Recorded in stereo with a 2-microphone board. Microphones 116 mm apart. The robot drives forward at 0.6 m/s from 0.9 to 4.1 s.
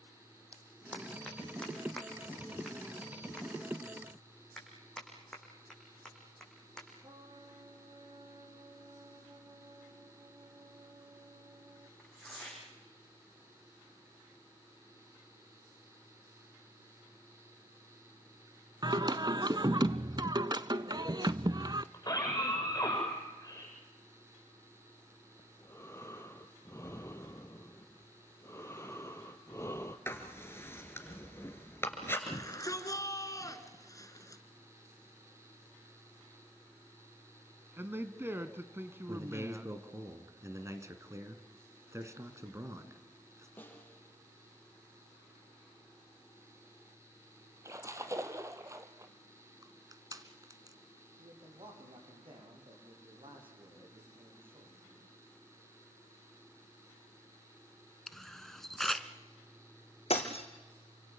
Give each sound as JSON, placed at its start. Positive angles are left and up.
{"t": 0.5, "sound": "a clap", "side_deg": 10, "distance_m": 4.0}
{"t": 7.0, "sound": "a trumpet", "side_deg": -45, "distance_m": 4.0}
{"t": 12.0, "sound": "tearing paper", "side_deg": 0, "distance_m": 9.5}
{"t": 18.8, "sound": "singing", "side_deg": -40, "distance_m": 0.6}
{"t": 21.9, "sound": "a scream", "side_deg": 35, "distance_m": 7.0}
{"t": 25.4, "sound": "breathing", "side_deg": 25, "distance_m": 1.5}
{"t": 30.1, "sound": "writing", "side_deg": 20, "distance_m": 3.0}
{"t": 32.3, "sound": "a shout", "side_deg": 35, "distance_m": 1.9}
{"t": 37.8, "sound": "a man speaking", "side_deg": -20, "distance_m": 1.1}
{"t": 39.1, "sound": "a man speaking", "side_deg": -30, "distance_m": 2.0}
{"t": 43.6, "sound": "a snare drum", "side_deg": 20, "distance_m": 5.0}
{"t": 47.6, "sound": "a splash", "side_deg": -30, "distance_m": 1.5}
{"t": 49.6, "sound": "crushing", "side_deg": -35, "distance_m": 1.7}
{"t": 51.2, "sound": "a man speaking", "side_deg": -55, "distance_m": 8.0}
{"t": 58.1, "sound": "a camera shutter", "side_deg": 5, "distance_m": 1.2}
{"t": 60.1, "sound": "breaking glass", "side_deg": 70, "distance_m": 3.0}